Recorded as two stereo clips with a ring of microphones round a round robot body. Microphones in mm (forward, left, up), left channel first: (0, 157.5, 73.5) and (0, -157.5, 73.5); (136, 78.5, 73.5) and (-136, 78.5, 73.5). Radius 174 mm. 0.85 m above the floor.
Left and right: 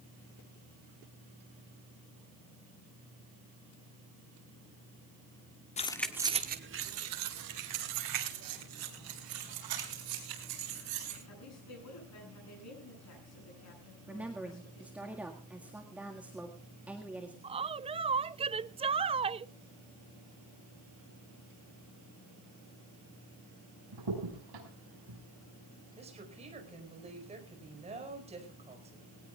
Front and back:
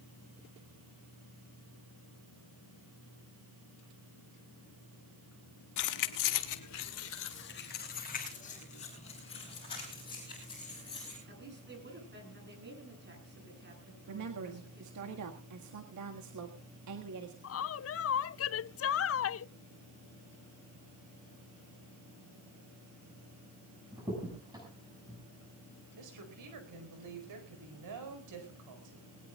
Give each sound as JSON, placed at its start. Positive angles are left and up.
{"t": 5.8, "sound": "keys jangling", "azimuth_deg": 20, "distance_m": 1.3}
{"t": 11.3, "sound": "a woman speaking", "azimuth_deg": 130, "distance_m": 9.0}
{"t": 14.1, "sound": "a woman speaking", "azimuth_deg": -175, "distance_m": 1.7}
{"t": 17.4, "sound": "a woman speaking", "azimuth_deg": -20, "distance_m": 0.6}
{"t": 23.9, "sound": "a crack", "azimuth_deg": -100, "distance_m": 6.0}
{"t": 26.0, "sound": "a woman speaking", "azimuth_deg": -160, "distance_m": 4.5}